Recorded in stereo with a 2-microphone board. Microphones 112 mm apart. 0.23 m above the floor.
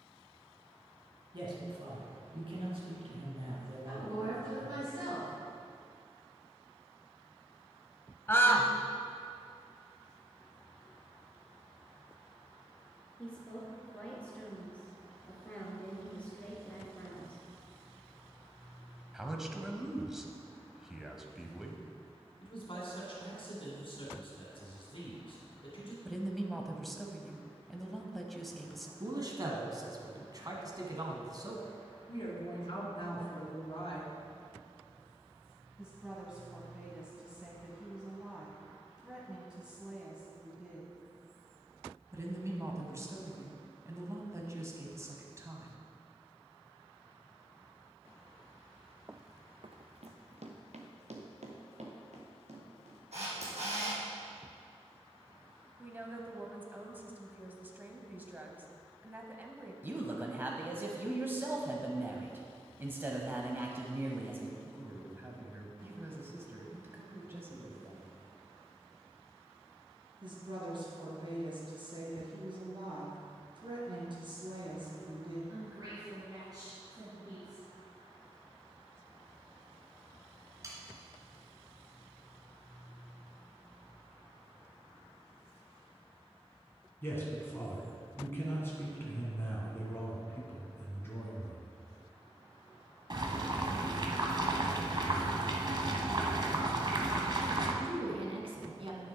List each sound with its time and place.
1.3 s a man speaking: 45° right (ahead or behind), 3 m; by 4.8 s 70° right (ahead or behind), 4.5 m
3.9 s a woman speaking: 35° right (ahead or behind), 4 m
8.3 s a scream: 20° left (ahead or behind), 1.0 m
13.2 s a woman speaking: 10° left (ahead or behind), 3.5 m
19.1 s a man speaking: 5° right (ahead or behind), 1.1 m
22.4 s a man speaking: 55° left (ahead or behind), 2.5 m
26.0 s a woman speaking: centre (ahead or behind), 1.1 m
29.0 s a man speaking: 35° right (ahead or behind), 1.6 m
32.1 s a woman speaking: 50° left (ahead or behind), 3 m
35.8 s a woman speaking: 10° right (ahead or behind), 1.3 m
42.1 s a woman speaking: 25° right (ahead or behind), 1.7 m
49.1 s running footsteps: 20° right (ahead or behind), 0.5 m; by 53.0 s 85° right, 3.5 m
53.1 s a camera shutter: 85° right, 3.5 m
55.8 s a woman speaking: 15° right (ahead or behind), 1.1 m
59.8 s a man speaking: 20° right (ahead or behind), 1.1 m
64.7 s a man speaking: 20° right (ahead or behind), 1.4 m
70.2 s a woman speaking: 50° right (ahead or behind), 3.5 m
75.5 s a woman speaking: 40° right (ahead or behind), 2.5 m
80.6 s sawing: 30° right (ahead or behind), 2.5 m
87.0 s a man speaking: 20° left (ahead or behind), 2 m
93.1 s boiling: 45° right (ahead or behind), 1.1 m
97.8 s a woman speaking: 60° right (ahead or behind), 2.0 m